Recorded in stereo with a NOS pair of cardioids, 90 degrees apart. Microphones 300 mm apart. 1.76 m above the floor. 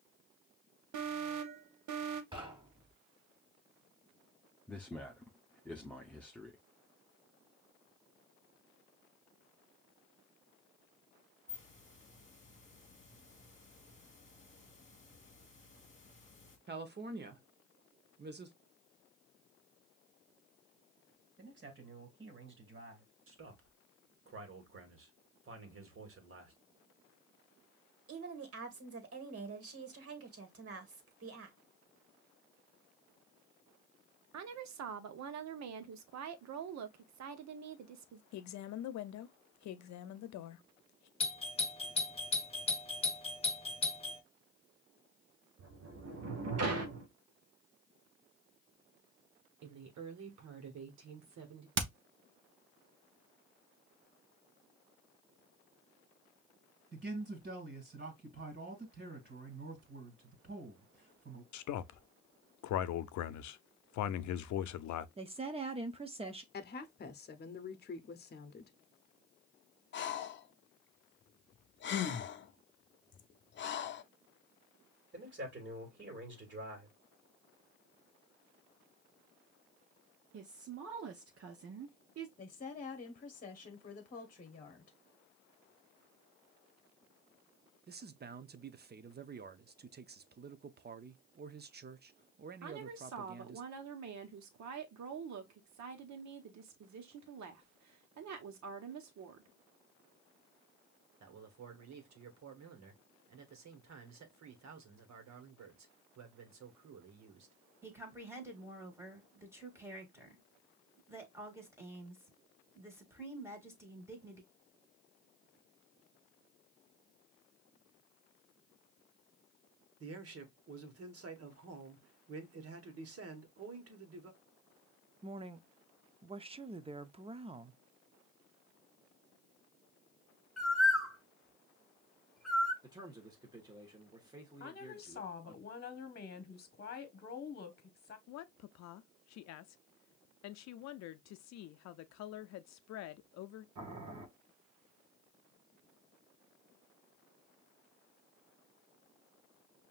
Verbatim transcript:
This, madam, is my history. California. Missus The next afternoon, he arranged to drive. Stop, cried old Grannis, finding his voice at last. Even in the absence of any native, she used her handkerchief to mask the act. I never saw but one other man whose quiet, droll look excited in me the disposition. He examined the window. He examined the door. In the early part of eighteen seventy... The Gens of Delius had occupied all the territory northward to the pole. From a... Stop, cried old Grannis, finding his voice at last. They set out in procession. At half past seven, the retreat was sounded. The next afternoon, he arranged to drive. His smallest cousin is... They set out in procession for the poultry yard. This is bound to be the fate of every artist who takes his political party, or his church, or any I other propagandist. I never saw but one other man whose quiet, droll look excited in me the disposition to laugh, and that was Artemus Ward. That will afford relief to your poor milliner, and at the same time set free thousands of our darling birds, who have been so cruelly used. He comprehended, moreover, the true character, the august aims, the supreme majesty and dignity. The airship was within sight of home when it had to descend owing to the dev- Morning. Why, surely they are brown. The terms of this capitulation were faithfully adhered to. I never saw but one other man whose quiet, droll look excited. What, Papa? She asked, and she wondered to see how the color had spread over...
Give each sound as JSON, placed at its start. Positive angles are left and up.
{"t": 0.9, "sound": "an alarm", "azimuth_deg": -70, "distance_m": 1.2}
{"t": 2.3, "sound": "knocking", "azimuth_deg": -15, "distance_m": 2.0}
{"t": 4.7, "sound": "a man speaking", "azimuth_deg": 5, "distance_m": 0.9}
{"t": 11.5, "sound": "a hiss", "azimuth_deg": 25, "distance_m": 1.6}
{"t": 16.7, "sound": "a woman speaking", "azimuth_deg": -35, "distance_m": 1.2}
{"t": 21.4, "sound": "a man speaking", "azimuth_deg": -40, "distance_m": 2.5}
{"t": 23.3, "sound": "a man speaking", "azimuth_deg": -45, "distance_m": 1.8}
{"t": 28.1, "sound": "a woman speaking", "azimuth_deg": -50, "distance_m": 1.8}
{"t": 34.3, "sound": "a woman speaking", "azimuth_deg": -65, "distance_m": 0.9}
{"t": 38.3, "sound": "a woman speaking", "azimuth_deg": 70, "distance_m": 0.7}
{"t": 41.2, "sound": "a doorbell", "azimuth_deg": 20, "distance_m": 1.0}
{"t": 45.6, "sound": "a sliding door", "azimuth_deg": -55, "distance_m": 1.0}
{"t": 49.6, "sound": "a woman speaking", "azimuth_deg": -65, "distance_m": 1.4}
{"t": 51.8, "sound": "hammering", "azimuth_deg": -40, "distance_m": 1.1}
{"t": 56.9, "sound": "a man speaking", "azimuth_deg": -40, "distance_m": 2.5}
{"t": 61.5, "sound": "a man speaking", "azimuth_deg": 70, "distance_m": 0.6}
{"t": 65.2, "sound": "a woman speaking", "azimuth_deg": -20, "distance_m": 0.7}
{"t": 66.5, "sound": "a woman speaking", "azimuth_deg": 35, "distance_m": 0.8}
{"t": 69.9, "sound": "breathing", "azimuth_deg": 40, "distance_m": 0.6}
{"t": 75.1, "sound": "a man speaking", "azimuth_deg": -40, "distance_m": 2.0}
{"t": 80.3, "sound": "a woman speaking", "azimuth_deg": -55, "distance_m": 0.9}
{"t": 82.4, "sound": "a woman speaking", "azimuth_deg": 30, "distance_m": 1.2}
{"t": 87.9, "sound": "a man speaking", "azimuth_deg": -35, "distance_m": 0.7}
{"t": 92.6, "sound": "a woman speaking", "azimuth_deg": -70, "distance_m": 1.2}
{"t": 101.2, "sound": "a man speaking", "azimuth_deg": -65, "distance_m": 1.5}
{"t": 107.8, "sound": "a woman speaking", "azimuth_deg": -10, "distance_m": 2.0}
{"t": 120.0, "sound": "a man speaking", "azimuth_deg": -50, "distance_m": 1.5}
{"t": 125.2, "sound": "a woman speaking", "azimuth_deg": -20, "distance_m": 0.6}
{"t": 130.6, "sound": "a bird", "azimuth_deg": 0, "distance_m": 1.6}
{"t": 132.8, "sound": "a man speaking", "azimuth_deg": -15, "distance_m": 1.5}
{"t": 134.6, "sound": "a woman speaking", "azimuth_deg": 35, "distance_m": 1.2}
{"t": 138.3, "sound": "a woman speaking", "azimuth_deg": 65, "distance_m": 0.5}
{"t": 143.8, "sound": "boiling", "azimuth_deg": -65, "distance_m": 1.7}